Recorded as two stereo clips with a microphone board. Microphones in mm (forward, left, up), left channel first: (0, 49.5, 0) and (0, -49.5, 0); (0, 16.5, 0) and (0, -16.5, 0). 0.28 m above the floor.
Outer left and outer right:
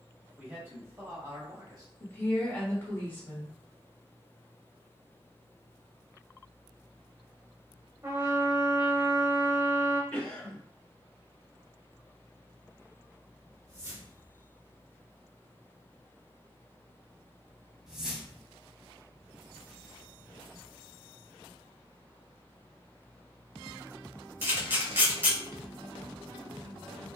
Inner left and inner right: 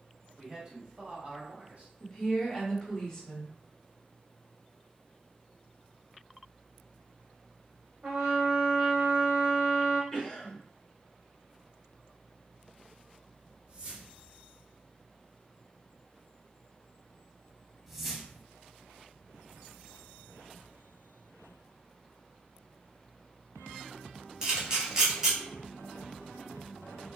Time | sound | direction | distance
0.4 | a man speaking | 20° right (ahead or behind) | 1.2 m
2.0 | a woman speaking | 20° left (ahead or behind) | 1.3 m
8.0 | a trumpet | 25° right (ahead or behind) | 0.6 m
10.1 | a cough | 15° left (ahead or behind) | 1.6 m
13.7 | a whoosh | 35° right (ahead or behind) | 1.5 m
17.9 | a whoosh | 5° right (ahead or behind) | 0.7 m
24.4 | a camera shutter | 20° right (ahead or behind) | 1.1 m